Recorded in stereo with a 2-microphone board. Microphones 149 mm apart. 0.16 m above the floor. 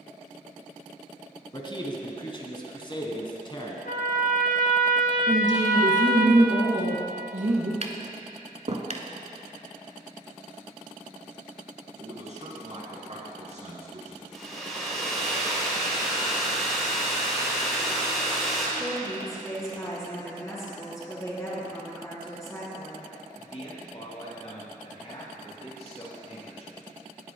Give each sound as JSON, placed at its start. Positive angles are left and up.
{"t": 1.5, "sound": "a man speaking", "side_deg": 35, "distance_m": 1.4}
{"t": 3.9, "sound": "a trumpet", "side_deg": 65, "distance_m": 1.5}
{"t": 5.3, "sound": "a woman speaking", "side_deg": -55, "distance_m": 2.5}
{"t": 7.8, "sound": "tapping", "side_deg": -50, "distance_m": 0.8}
{"t": 12.0, "sound": "a man speaking", "side_deg": -50, "distance_m": 2.0}
{"t": 14.3, "sound": "a hair dryer", "side_deg": 0, "distance_m": 3.0}
{"t": 18.8, "sound": "a woman speaking", "side_deg": 25, "distance_m": 3.5}
{"t": 23.4, "sound": "a man speaking", "side_deg": 45, "distance_m": 3.5}